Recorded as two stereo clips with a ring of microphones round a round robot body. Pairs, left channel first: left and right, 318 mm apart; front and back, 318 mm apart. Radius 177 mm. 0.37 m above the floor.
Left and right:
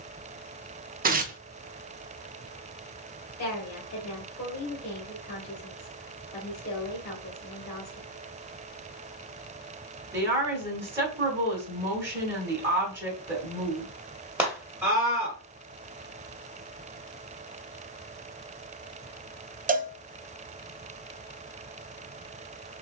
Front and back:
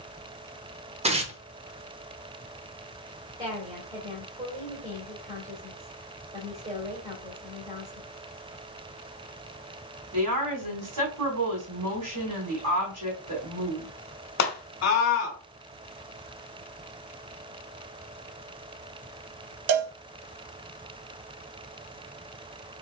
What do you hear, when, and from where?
1.0 s tearing paper: 125° right, 0.9 m
3.4 s a woman speaking: 130° left, 1.7 m
10.1 s a woman speaking: 165° right, 3 m
14.4 s a scream: 5° right, 1.4 m
19.7 s a cowbell: 155° right, 0.8 m